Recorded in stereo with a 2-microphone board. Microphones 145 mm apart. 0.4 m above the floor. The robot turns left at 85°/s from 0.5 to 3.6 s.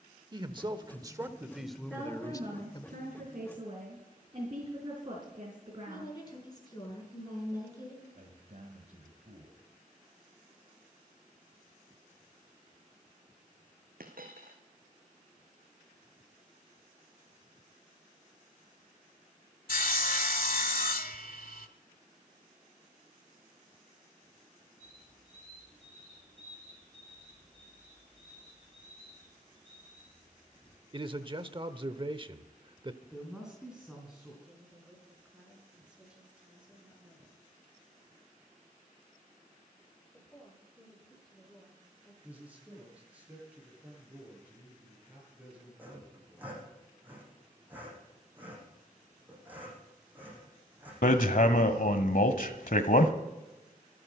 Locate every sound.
0.3 s a man speaking: 80° right, 1.2 m; by 2.9 s 75° left, 1.2 m
1.9 s a woman speaking: straight ahead, 4.5 m; by 6.2 s 145° right, 4.5 m
5.7 s a woman speaking: 30° left (ahead or behind), 6.5 m
8.1 s a man speaking: 65° right (ahead or behind), 2 m
14.0 s a dropped coin: 80° right, 2.5 m
19.7 s sawing: 80° left, 1.0 m
24.8 s a squeak: 5° left (ahead or behind), 7 m
30.9 s a man speaking: 35° right (ahead or behind), 0.9 m
33.0 s a woman speaking: 5° right (ahead or behind), 3.5 m
34.4 s a woman speaking: 5° right (ahead or behind), 5.5 m
40.1 s a woman speaking: 5° left (ahead or behind), 8 m
42.2 s a man speaking: 10° right (ahead or behind), 9 m
45.8 s sawing: 10° right (ahead or behind), 8.5 m
51.0 s hammering: 75° left (ahead or behind), 1.2 m